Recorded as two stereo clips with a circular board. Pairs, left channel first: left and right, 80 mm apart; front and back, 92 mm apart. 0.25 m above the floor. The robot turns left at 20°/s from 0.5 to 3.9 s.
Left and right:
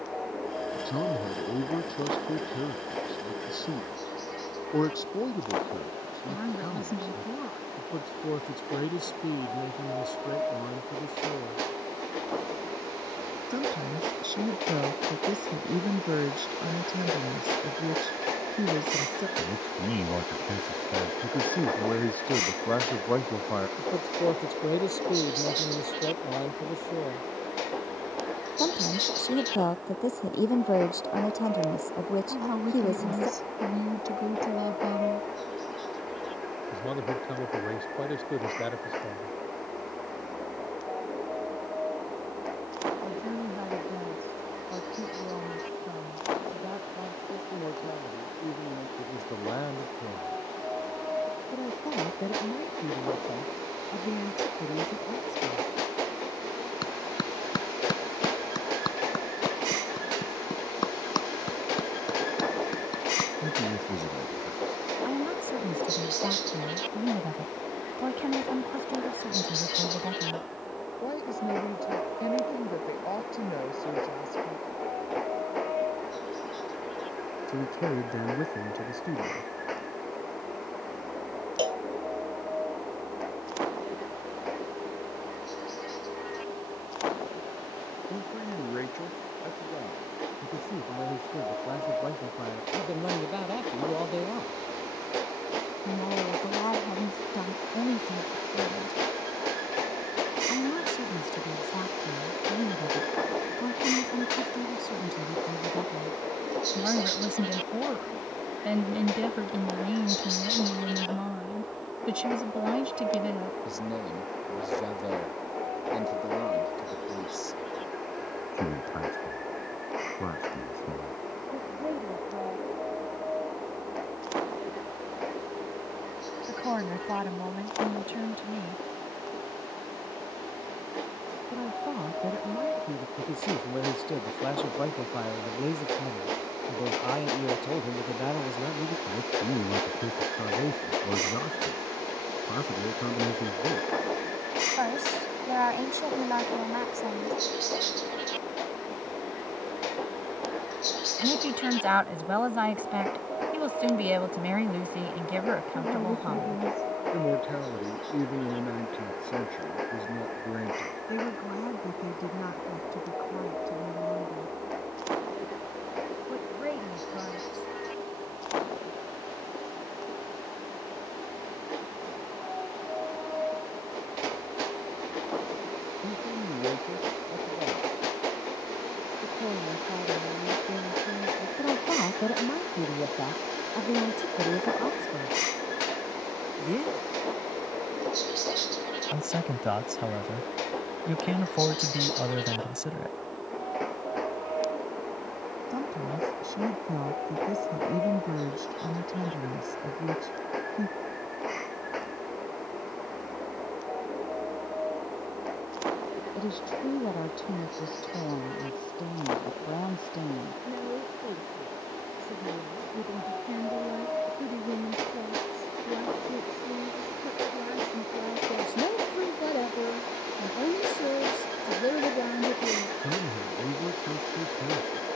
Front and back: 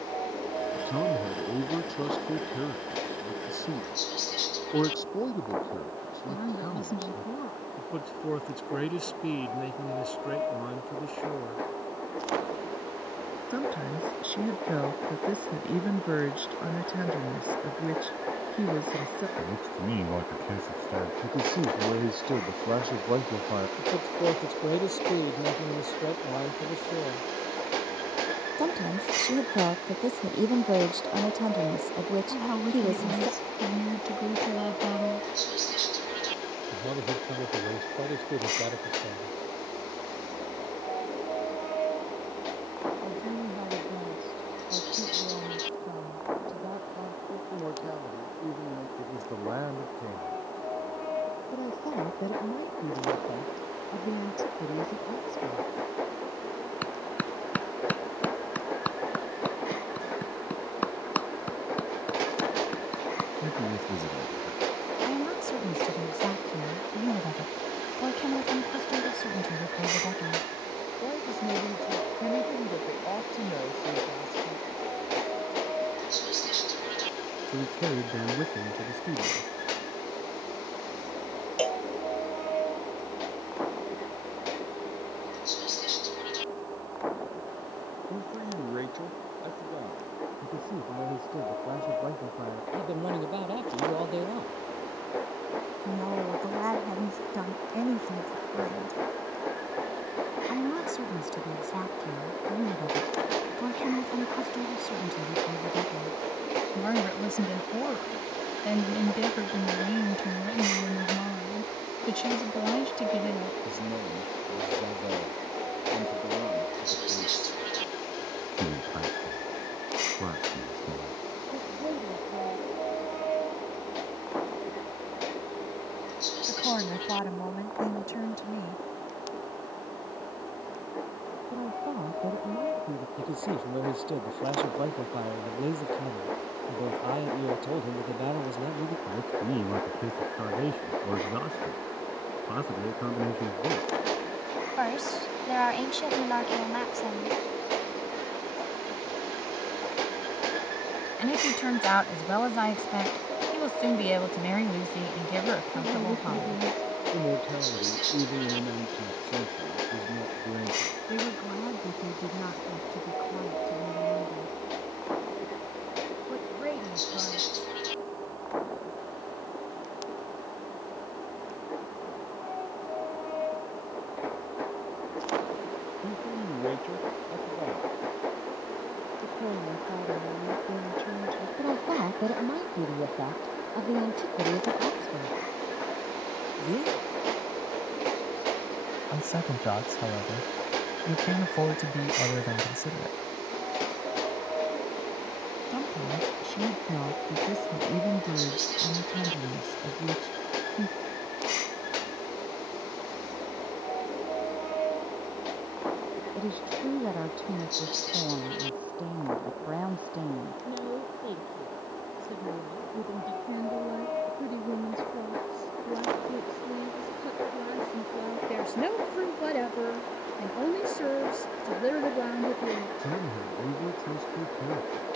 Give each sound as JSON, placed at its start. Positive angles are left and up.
{"t": 0.8, "sound": "a man speaking", "azimuth_deg": 110}
{"t": 6.3, "sound": "a woman speaking", "azimuth_deg": 15}
{"t": 7.8, "sound": "a man speaking", "azimuth_deg": 80}
{"t": 13.5, "sound": "a woman speaking", "azimuth_deg": -105}
{"t": 19.4, "sound": "a man speaking", "azimuth_deg": -155}
{"t": 21.2, "sound": "a man speaking", "azimuth_deg": 160}
{"t": 23.8, "sound": "a man speaking", "azimuth_deg": 50}
{"t": 28.6, "sound": "a woman speaking", "azimuth_deg": 135}
{"t": 32.3, "sound": "a woman speaking", "azimuth_deg": -100}
{"t": 36.7, "sound": "a man speaking", "azimuth_deg": 165}
{"t": 43.0, "sound": "a woman speaking", "azimuth_deg": -150}
{"t": 47.5, "sound": "a man speaking", "azimuth_deg": 100}
{"t": 49.0, "sound": "a man speaking", "azimuth_deg": 125}
{"t": 51.5, "sound": "a woman speaking", "azimuth_deg": 40}
{"t": 56.8, "sound": "a clap", "azimuth_deg": 70}
{"t": 63.4, "sound": "a man speaking", "azimuth_deg": 125}
{"t": 65.0, "sound": "a woman speaking", "azimuth_deg": -70}
{"t": 71.0, "sound": "a woman speaking", "azimuth_deg": 55}
{"t": 77.5, "sound": "a man speaking", "azimuth_deg": 125}
{"t": 81.6, "sound": "a cowbell", "azimuth_deg": -75}
{"t": 88.1, "sound": "a man speaking", "azimuth_deg": 140}
{"t": 90.4, "sound": "a man speaking", "azimuth_deg": 150}
{"t": 92.7, "sound": "a man speaking", "azimuth_deg": -175}
{"t": 95.8, "sound": "a woman speaking", "azimuth_deg": 120}
{"t": 100.5, "sound": "a woman speaking", "azimuth_deg": 95}
{"t": 106.8, "sound": "a woman speaking", "azimuth_deg": -50}
{"t": 113.7, "sound": "a man speaking", "azimuth_deg": -175}
{"t": 118.5, "sound": "a man speaking", "azimuth_deg": 140}
{"t": 121.5, "sound": "a woman speaking", "azimuth_deg": -145}
{"t": 126.5, "sound": "a woman speaking", "azimuth_deg": -35}
{"t": 131.5, "sound": "a woman speaking", "azimuth_deg": -155}
{"t": 133.2, "sound": "a man speaking", "azimuth_deg": 170}
{"t": 139.1, "sound": "a man speaking", "azimuth_deg": 110}
{"t": 144.8, "sound": "a woman speaking", "azimuth_deg": -85}
{"t": 151.2, "sound": "a woman speaking", "azimuth_deg": -55}
{"t": 155.7, "sound": "a woman speaking", "azimuth_deg": 145}
{"t": 157.1, "sound": "a man speaking", "azimuth_deg": 165}
{"t": 161.1, "sound": "a woman speaking", "azimuth_deg": 50}
{"t": 166.3, "sound": "a woman speaking", "azimuth_deg": -125}
{"t": 176.0, "sound": "a man speaking", "azimuth_deg": -100}
{"t": 179.2, "sound": "a woman speaking", "azimuth_deg": -150}
{"t": 181.6, "sound": "a woman speaking", "azimuth_deg": 145}
{"t": 186.6, "sound": "a man speaking", "azimuth_deg": -170}
{"t": 189.1, "sound": "a man speaking", "azimuth_deg": -20}
{"t": 195.7, "sound": "a woman speaking", "azimuth_deg": -90}
{"t": 206.3, "sound": "a woman speaking", "azimuth_deg": 105}
{"t": 210.7, "sound": "a woman speaking", "azimuth_deg": -145}
{"t": 213.5, "sound": "a woman speaking", "azimuth_deg": -135}
{"t": 218.5, "sound": "a woman speaking", "azimuth_deg": 80}
{"t": 223.0, "sound": "a man speaking", "azimuth_deg": 25}